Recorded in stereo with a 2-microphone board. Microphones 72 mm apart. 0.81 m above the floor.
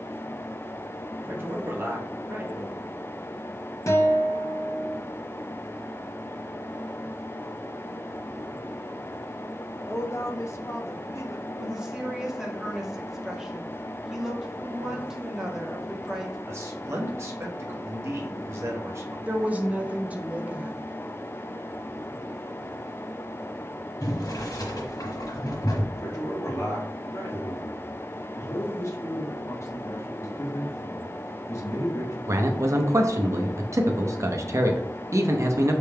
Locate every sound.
1.2 s a man speaking: 30° right (ahead or behind), 1.2 m
3.9 s a guitar: 45° left (ahead or behind), 0.8 m
9.9 s a woman speaking: 40° left (ahead or behind), 0.7 m
11.6 s a woman speaking: 10° right (ahead or behind), 1.1 m
16.5 s a man speaking: 40° right (ahead or behind), 1.0 m
19.3 s a woman speaking: 20° right (ahead or behind), 0.7 m
24.0 s boiling: 60° left (ahead or behind), 2 m
25.9 s a man speaking: 40° left (ahead or behind), 2 m
28.3 s a man speaking: 45° left (ahead or behind), 1.5 m
32.3 s a man speaking: 45° right (ahead or behind), 0.7 m